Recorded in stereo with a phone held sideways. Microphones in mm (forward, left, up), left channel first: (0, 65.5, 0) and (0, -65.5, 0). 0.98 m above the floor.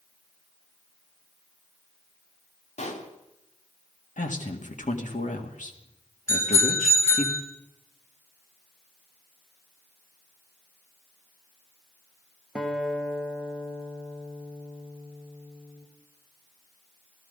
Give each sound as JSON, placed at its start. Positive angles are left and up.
{"t": 2.8, "sound": "a pop", "side_deg": 60, "distance_m": 1.9}
{"t": 4.2, "sound": "a man speaking", "side_deg": 75, "distance_m": 1.9}
{"t": 6.3, "sound": "a bicycle bell", "side_deg": 20, "distance_m": 4.0}
{"t": 12.6, "sound": "a guitar", "side_deg": 5, "distance_m": 1.3}